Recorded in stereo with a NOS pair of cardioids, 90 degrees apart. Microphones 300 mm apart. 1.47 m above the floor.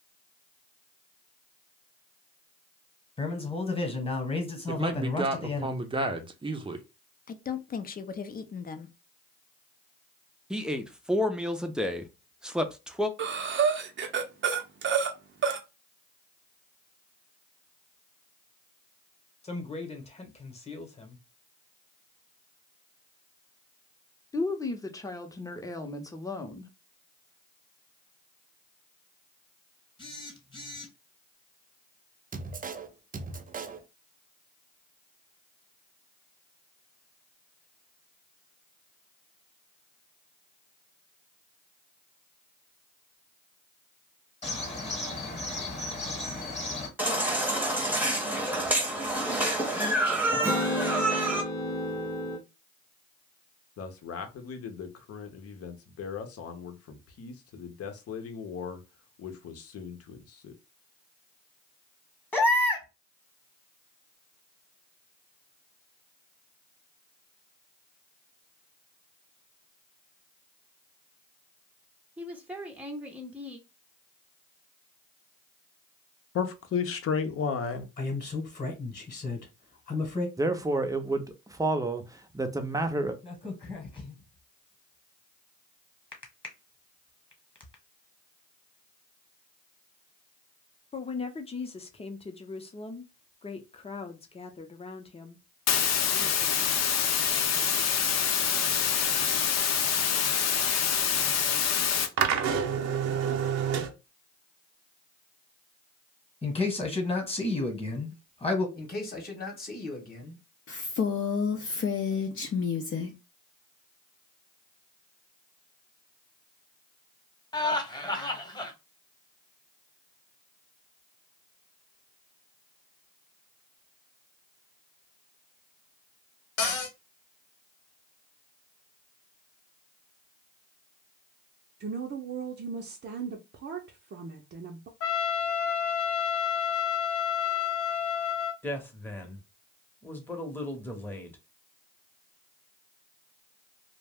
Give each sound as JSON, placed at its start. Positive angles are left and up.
{"t": 3.2, "sound": "a man speaking", "azimuth_deg": 20, "distance_m": 1.2}
{"t": 4.7, "sound": "a man speaking", "azimuth_deg": -20, "distance_m": 0.6}
{"t": 7.3, "sound": "a woman speaking", "azimuth_deg": 30, "distance_m": 0.5}
{"t": 10.5, "sound": "a man speaking", "azimuth_deg": -5, "distance_m": 0.5}
{"t": 13.2, "sound": "breathing", "azimuth_deg": -45, "distance_m": 0.6}
{"t": 19.4, "sound": "a man speaking", "azimuth_deg": 25, "distance_m": 1.1}
{"t": 24.3, "sound": "a woman speaking", "azimuth_deg": 10, "distance_m": 0.7}
{"t": 30.0, "sound": "a phone buzzing", "azimuth_deg": 15, "distance_m": 1.1}
{"t": 32.3, "sound": "a man speaking", "azimuth_deg": -30, "distance_m": 0.6}
{"t": 44.4, "sound": "a bird", "azimuth_deg": 25, "distance_m": 1.2}
{"t": 47.0, "sound": "a baby crying", "azimuth_deg": -5, "distance_m": 0.8}
{"t": 50.4, "sound": "a guitar", "azimuth_deg": 10, "distance_m": 0.8}
{"t": 53.8, "sound": "a man speaking", "azimuth_deg": 55, "distance_m": 0.8}
{"t": 62.3, "sound": "a baby crying", "azimuth_deg": 5, "distance_m": 1.1}
{"t": 72.2, "sound": "a woman speaking", "azimuth_deg": -5, "distance_m": 0.6}
{"t": 76.3, "sound": "a man speaking", "azimuth_deg": 50, "distance_m": 0.7}
{"t": 78.0, "sound": "a man speaking", "azimuth_deg": 25, "distance_m": 1.1}
{"t": 80.4, "sound": "a man speaking", "azimuth_deg": -10, "distance_m": 0.6}
{"t": 83.2, "sound": "a crack", "azimuth_deg": 20, "distance_m": 1.2}
{"t": 90.9, "sound": "a woman speaking", "azimuth_deg": 20, "distance_m": 0.7}
{"t": 95.7, "sound": "a hiss", "azimuth_deg": 65, "distance_m": 0.6}
{"t": 102.2, "sound": "a drill", "azimuth_deg": -65, "distance_m": 0.6}
{"t": 106.4, "sound": "a man speaking", "azimuth_deg": 20, "distance_m": 1.3}
{"t": 108.8, "sound": "a man speaking", "azimuth_deg": 35, "distance_m": 1.1}
{"t": 110.7, "sound": "a woman speaking", "azimuth_deg": 45, "distance_m": 0.6}
{"t": 117.5, "sound": "laughter", "azimuth_deg": 15, "distance_m": 1.0}
{"t": 126.6, "sound": "a cupboard door", "azimuth_deg": 55, "distance_m": 0.9}
{"t": 131.8, "sound": "a woman speaking", "azimuth_deg": -40, "distance_m": 0.6}
{"t": 135.0, "sound": "a trumpet", "azimuth_deg": 60, "distance_m": 0.6}
{"t": 138.6, "sound": "a woman speaking", "azimuth_deg": 5, "distance_m": 0.9}